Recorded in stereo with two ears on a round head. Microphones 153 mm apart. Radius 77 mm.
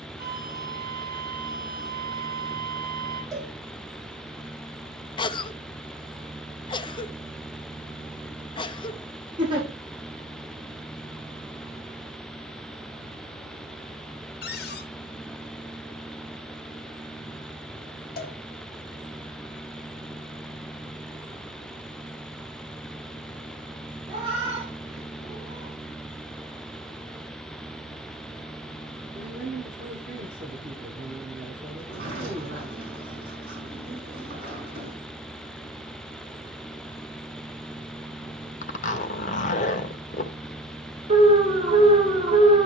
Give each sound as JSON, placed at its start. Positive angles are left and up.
{"t": 0.2, "sound": "a flute", "side_deg": 0, "distance_m": 5.0}
{"t": 3.3, "sound": "a cowbell", "side_deg": -20, "distance_m": 4.0}
{"t": 5.2, "sound": "a cough", "side_deg": 25, "distance_m": 0.6}
{"t": 9.4, "sound": "a giggle", "side_deg": -30, "distance_m": 6.0}
{"t": 14.4, "sound": "a cupboard door", "side_deg": 60, "distance_m": 1.1}
{"t": 18.2, "sound": "a cowbell", "side_deg": 60, "distance_m": 1.7}
{"t": 24.1, "sound": "a cat meowing", "side_deg": -35, "distance_m": 5.5}
{"t": 29.1, "sound": "a man speaking", "side_deg": -65, "distance_m": 7.5}
{"t": 31.8, "sound": "a sliding door", "side_deg": -55, "distance_m": 5.5}
{"t": 38.6, "sound": "a zipper", "side_deg": 45, "distance_m": 1.0}
{"t": 41.1, "sound": "an alarm", "side_deg": -40, "distance_m": 4.5}